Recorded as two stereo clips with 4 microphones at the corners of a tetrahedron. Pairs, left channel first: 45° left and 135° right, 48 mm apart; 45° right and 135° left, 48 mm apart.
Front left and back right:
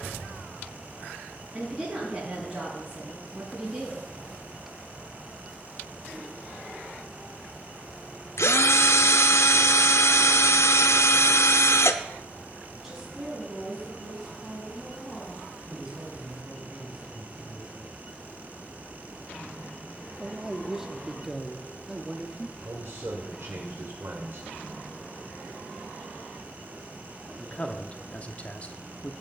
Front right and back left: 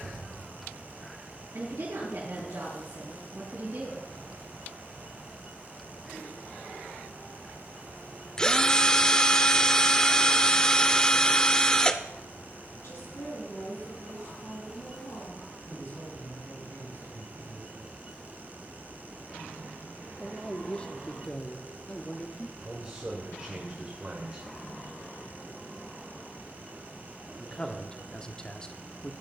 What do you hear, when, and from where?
1.5 s a woman speaking: 150° left, 5 m
8.4 s a drill: 30° left, 0.5 m
12.8 s a woman speaking: 45° right, 4.5 m
15.7 s a man speaking: 60° right, 6 m
20.2 s a man speaking: 65° right, 0.8 m
22.6 s a man speaking: 165° right, 1.7 m
27.4 s a man speaking: 15° left, 0.8 m